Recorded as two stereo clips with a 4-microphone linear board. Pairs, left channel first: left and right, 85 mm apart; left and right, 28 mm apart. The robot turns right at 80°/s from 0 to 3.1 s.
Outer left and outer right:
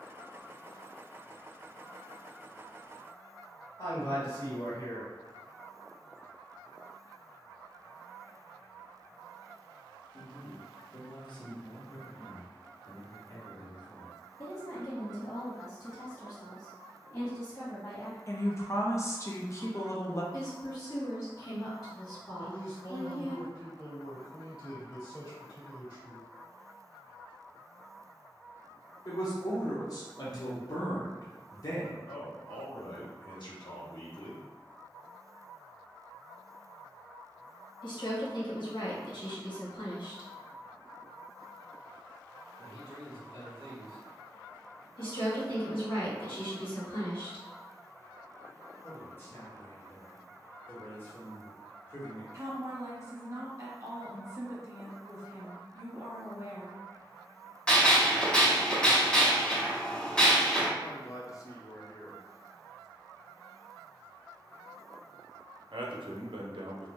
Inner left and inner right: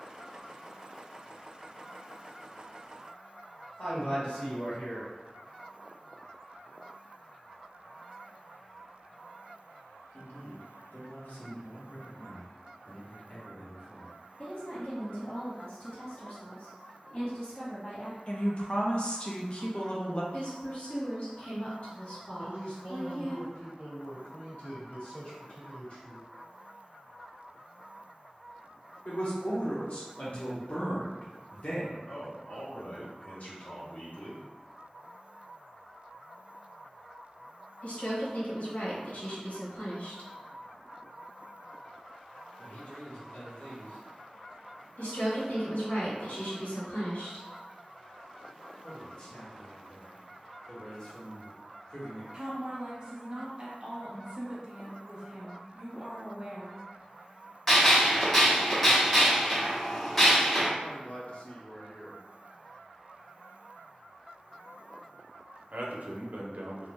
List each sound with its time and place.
3.8 s a man speaking: 55° left (ahead or behind), 1.7 m
10.1 s a man speaking: 60° left (ahead or behind), 1.0 m
14.4 s a woman speaking: 45° left (ahead or behind), 1.5 m
18.3 s a woman speaking: 35° left (ahead or behind), 0.5 m
20.3 s a woman speaking: 55° left (ahead or behind), 1.8 m
22.4 s a man speaking: 60° left (ahead or behind), 1.8 m
29.1 s a man speaking: 50° left (ahead or behind), 0.7 m
32.1 s a man speaking: 65° left (ahead or behind), 1.2 m
37.8 s a woman speaking: 65° left (ahead or behind), 0.9 m
42.6 s a man speaking: 75° left (ahead or behind), 1.3 m
45.0 s a woman speaking: 85° left, 1.5 m
48.8 s a man speaking: 30° left (ahead or behind), 1.0 m
52.3 s a woman speaking: 35° right (ahead or behind), 0.9 m
57.7 s a gunshot: 10° left (ahead or behind), 1.0 m
60.8 s a man speaking: 40° left (ahead or behind), 0.6 m
65.7 s a man speaking: 75° right (ahead or behind), 0.6 m